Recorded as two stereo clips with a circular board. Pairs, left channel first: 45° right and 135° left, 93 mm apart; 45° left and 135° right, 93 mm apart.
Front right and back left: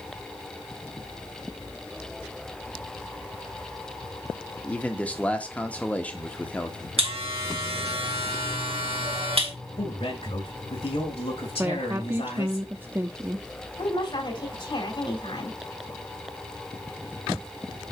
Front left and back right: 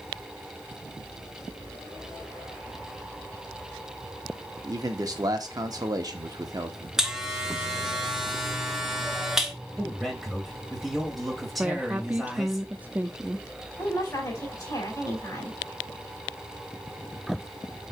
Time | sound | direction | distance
4.6 | a man speaking | 115° right | 1.5 m
7.0 | a buzzer | 140° left | 2.5 m
9.8 | a man speaking | 45° right | 3 m
11.6 | a woman speaking | 175° left | 0.6 m
13.8 | a woman speaking | 15° right | 4 m